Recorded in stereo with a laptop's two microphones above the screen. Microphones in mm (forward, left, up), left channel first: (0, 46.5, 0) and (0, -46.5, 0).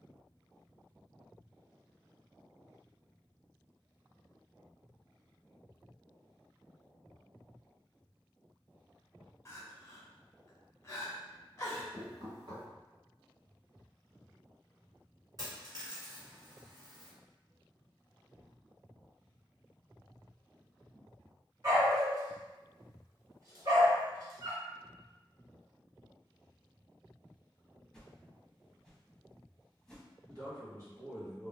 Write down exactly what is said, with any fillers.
The doctor was boiling over.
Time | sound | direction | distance
9.4 | crying | 30° left (ahead or behind) | 1.0 m
11.9 | knocking | 65° right (ahead or behind) | 1.3 m
15.4 | a dropped coin | 40° right (ahead or behind) | 1.2 m
21.6 | a dog barking | 40° right (ahead or behind) | 1.1 m
27.9 | a whoosh | 5° left (ahead or behind) | 0.7 m
30.3 | a man speaking | 35° right (ahead or behind) | 1.0 m